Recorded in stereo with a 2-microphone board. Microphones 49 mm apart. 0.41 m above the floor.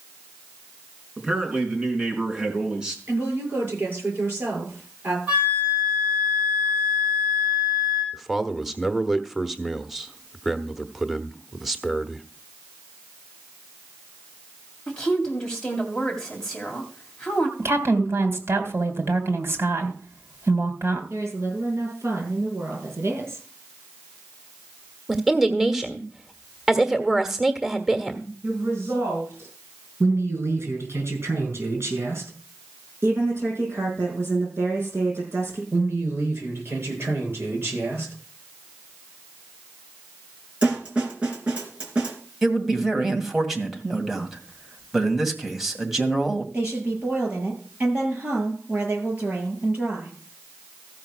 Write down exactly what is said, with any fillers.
Apparently, the new neighbor had only... And will you go to Guestwick yourself? At... Your father was never late for his meals, the grandmother put in with asperity. I can't understand a word, said Cyril. How on... The captain glanced doubtfully at the darkening sky and walked on. There is little enough fun in the world as it is. With indignation, as if it were a snake that had bit him. You've resolved. When do you leave here to catch your train, Jude? She asked. Even the turkey carpet was in the very stage of dusky... When do you leave here to catch your train, Jude? She asked. It would be very unfortunate, no doubt. But in this case, a general... They should be boiled in it, and then hung where they will drain and dry.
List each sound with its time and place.
1.2 s a man speaking: 15° right (ahead or behind), 3.5 m
3.1 s a woman speaking: 40° right (ahead or behind), 8 m
5.3 s a flute: 30° right (ahead or behind), 8.5 m
8.1 s a man speaking: 5° right (ahead or behind), 1.0 m
14.9 s a woman speaking: 10° left (ahead or behind), 2.5 m
17.6 s a woman speaking: 55° right (ahead or behind), 2.5 m
21.1 s a woman speaking: 60° right (ahead or behind), 6 m
25.1 s a woman speaking: 10° right (ahead or behind), 1.4 m
28.4 s a woman speaking: 50° right (ahead or behind), 5 m
30.0 s a man speaking: 55° right (ahead or behind), 5.5 m
33.0 s a woman speaking: 60° right (ahead or behind), 6.5 m
35.7 s a man speaking: 45° right (ahead or behind), 8.5 m
40.6 s a snare drum: 20° right (ahead or behind), 2.5 m
42.4 s a man speaking: 5° right (ahead or behind), 2.0 m
46.5 s a woman speaking: 30° right (ahead or behind), 7.5 m